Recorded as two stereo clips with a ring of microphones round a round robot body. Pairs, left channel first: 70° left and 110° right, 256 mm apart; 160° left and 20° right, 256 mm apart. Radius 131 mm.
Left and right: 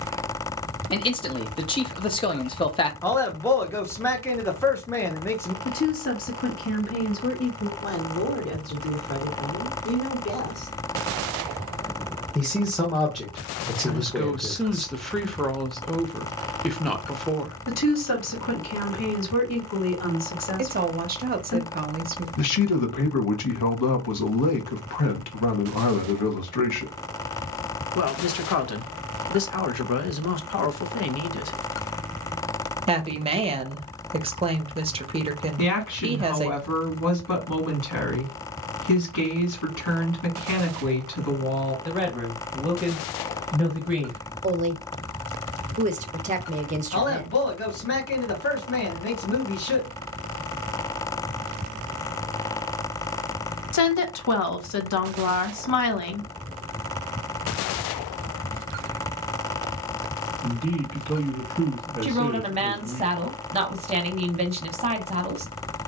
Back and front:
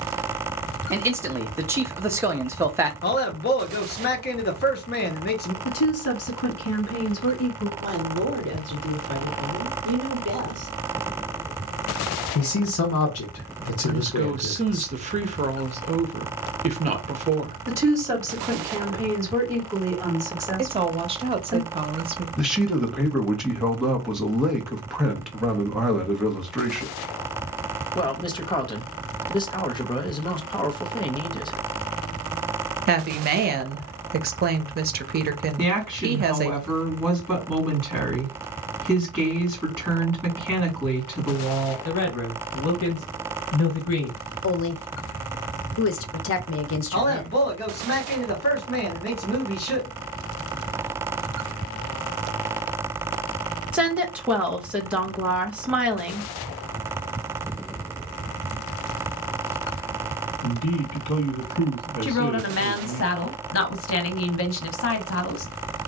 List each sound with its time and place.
0.9 s a man speaking: 40° left, 0.7 m
3.0 s a man speaking: 140° left, 0.8 m
5.7 s a woman speaking: 125° left, 0.9 m
7.8 s a woman speaking: 25° left, 1.4 m
12.3 s a man speaking: 155° left, 0.8 m
13.8 s a woman speaking: 20° right, 0.8 m
17.7 s a woman speaking: 55° left, 1.8 m
20.6 s a woman speaking: 80° right, 0.7 m
22.4 s a man speaking: 65° left, 1.0 m
27.9 s a man speaking: 85° left, 0.8 m
32.9 s a woman speaking: 55° right, 0.7 m
35.6 s a woman speaking: 65° left, 2 m
41.9 s a man speaking: 165° left, 1.0 m
44.4 s a woman speaking: 170° right, 0.6 m
46.9 s a man speaking: 110° left, 1.5 m
53.7 s a woman speaking: 65° left, 0.9 m
60.4 s a man speaking: 155° left, 1.1 m
62.0 s a woman speaking: 175° right, 0.9 m